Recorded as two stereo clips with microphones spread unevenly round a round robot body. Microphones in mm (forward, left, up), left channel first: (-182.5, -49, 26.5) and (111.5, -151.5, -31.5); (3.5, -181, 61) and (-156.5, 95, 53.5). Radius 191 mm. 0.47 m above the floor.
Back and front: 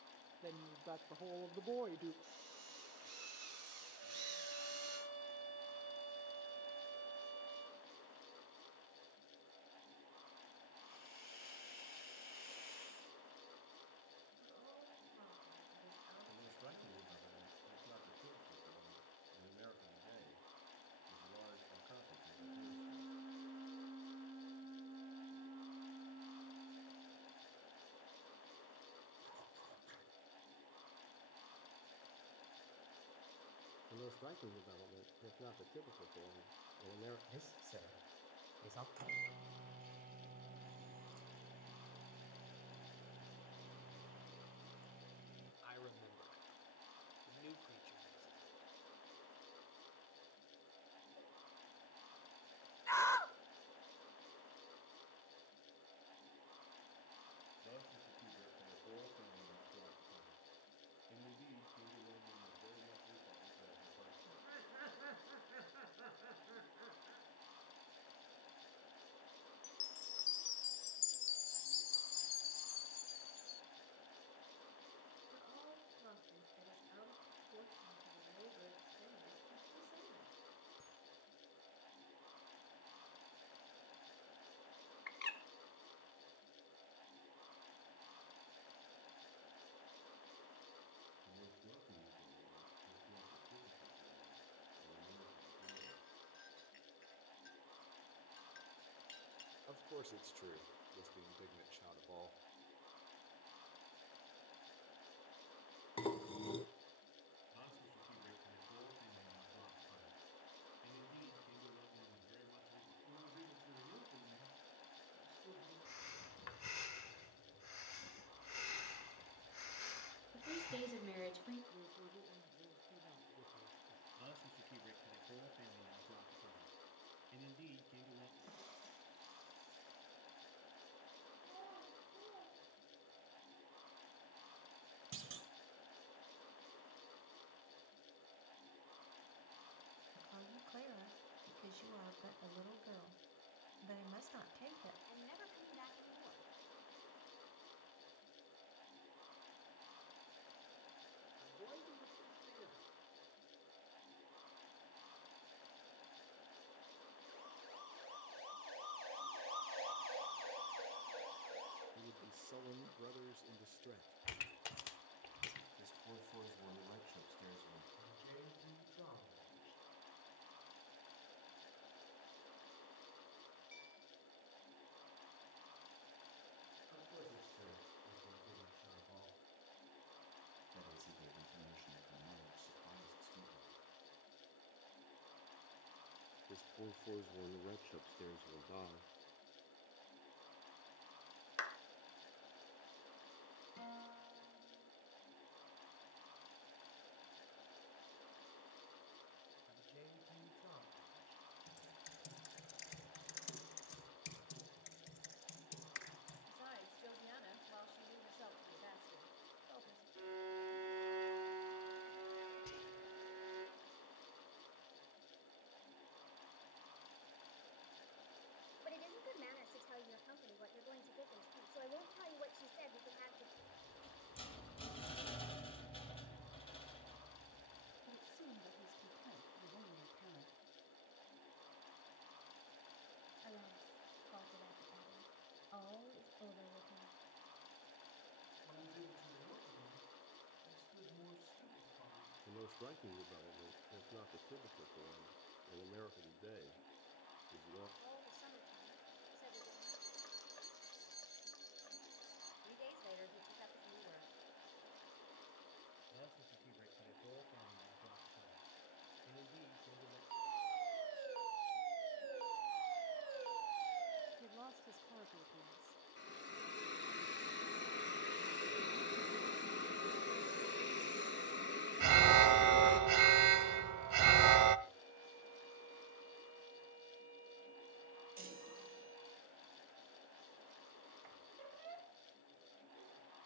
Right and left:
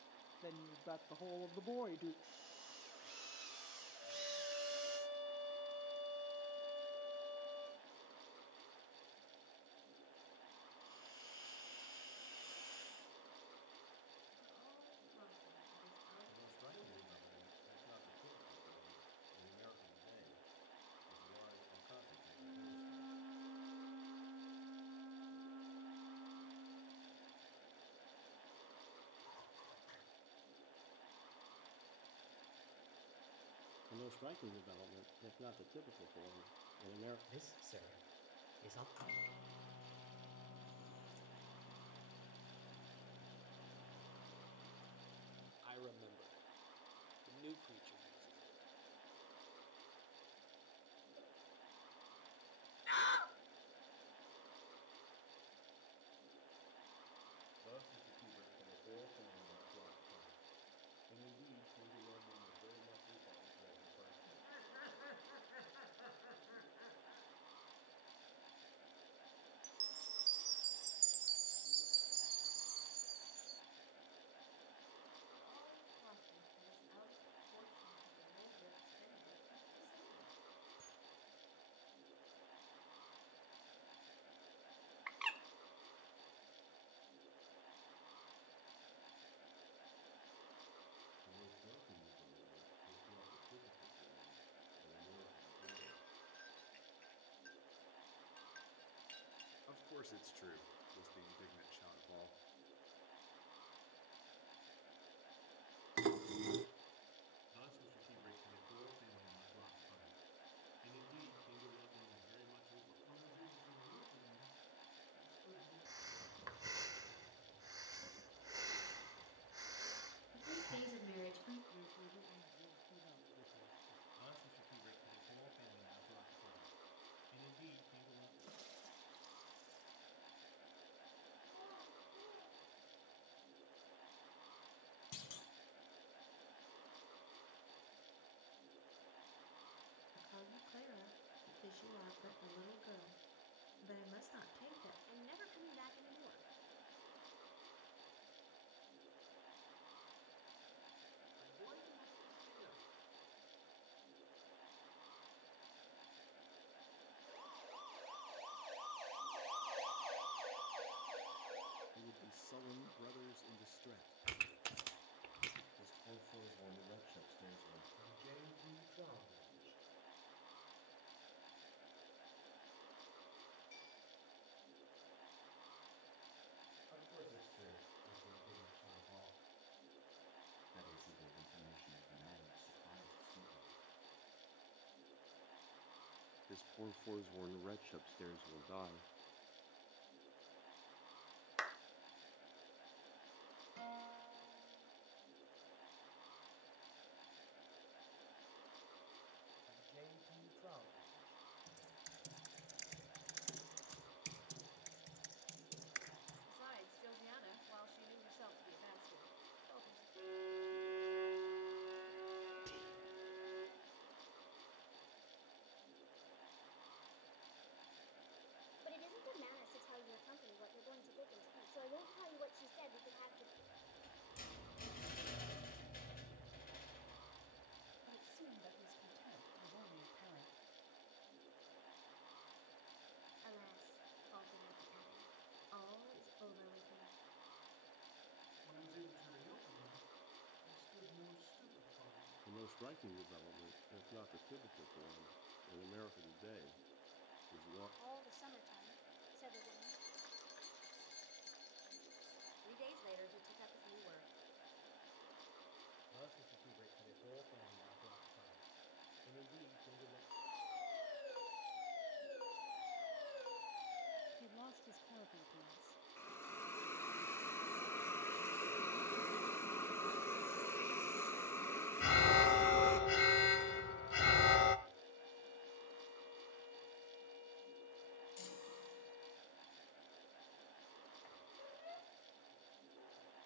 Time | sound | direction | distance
0.4 | a woman speaking | 10° left | 0.7 m
2.2 | a drill | 30° left | 6.5 m
4.0 | a violin | 40° right | 8.5 m
10.8 | a hiss | 140° right | 8.5 m
14.4 | a woman speaking | 10° right | 5.5 m
16.3 | a man speaking | 35° right | 3 m
22.4 | a flute | 65° left | 0.7 m
29.2 | a zipper | 70° right | 7.5 m
33.9 | a man speaking | 75° left | 0.9 m
37.3 | a man speaking | 55° left | 1.7 m
39.0 | a microwave | 55° right | 1.0 m
45.6 | a man speaking | 170° right | 1.5 m
51.1 | a cowbell | straight behind | 3 m
52.9 | a scream | 110° right | 1.5 m
57.6 | a man speaking | 135° right | 3 m
64.2 | laughter | 50° right | 7.5 m
69.6 | a chime | 170° left | 0.7 m
75.3 | a woman speaking | 75° right | 5.5 m
80.8 | a camera shutter | 70° left | 2 m
85.1 | a bird | 160° right | 1.5 m
91.2 | a man speaking | 45° left | 6 m
95.6 | a clink | 145° right | 3 m
99.7 | a man speaking | 60° right | 1.6 m
106.0 | dishes clattering | 80° left | 0.9 m
107.5 | a man speaking | 155° left | 4.5 m
113.0 | a man speaking | 70° right | 7 m
115.8 | breathing | 160° right | 1.2 m
120.3 | a woman speaking | 110° right | 7.5 m
121.7 | a man speaking | 55° right | 1.4 m
124.2 | a man speaking | 80° right | 3 m
128.4 | a crack | 70° left | 4.5 m
131.4 | a child speaking | 55° left | 8.5 m
135.1 | a clunk | 55° right | 2 m
140.2 | a woman speaking | 10° right | 2.5 m
145.1 | a woman speaking | 170° left | 2 m
151.4 | a woman speaking | 65° left | 6 m
157.3 | a siren | 155° right | 7 m
161.9 | a man speaking | 20° right | 0.8 m
164.2 | a pop | 140° left | 1.4 m
165.8 | a man speaking | 15° left | 3 m
168.0 | a man speaking | straight behind | 5 m
173.7 | a bell | 100° right | 5.5 m
176.9 | a man speaking | 35° left | 5.5 m
180.7 | a man speaking | 25° left | 3.5 m
186.5 | a man speaking | 145° right | 0.7 m
191.6 | a clap | 150° right | 1.8 m
193.8 | a guitar | 110° left | 3 m
199.7 | a man speaking | 160° right | 3 m
201.7 | typing on a keyboard | 165° left | 4 m
206.5 | a woman speaking | 130° left | 2.5 m
210.2 | a violin | 35° left | 3.5 m
212.7 | whispering | straight behind | 1.7 m
218.8 | a woman speaking | 130° right | 1.9 m
223.6 | a rattle | 125° right | 2.5 m
228.0 | a woman speaking | 115° left | 2.5 m
233.4 | a woman speaking | 80° left | 1.8 m
238.6 | a man speaking | 160° left | 4 m
242.4 | a man speaking | 30° left | 0.9 m
248.0 | a woman speaking | 150° right | 1.7 m
249.5 | keys jangling | 115° right | 1.1 m
252.6 | a woman speaking | 145° left | 1.8 m
256.1 | a man speaking | 140° right | 1.9 m
260.3 | a fire alarm | 20° right | 5 m
264.4 | a woman speaking | 30° right | 0.7 m
266.2 | a hiss | 140° right | 1.8 m
272.0 | an alarm | 5° right | 0.8 m
274.9 | a violin | 120° right | 8 m
278.4 | a chime | 85° right | 2 m
281.2 | a squeak | 30° right | 3.5 m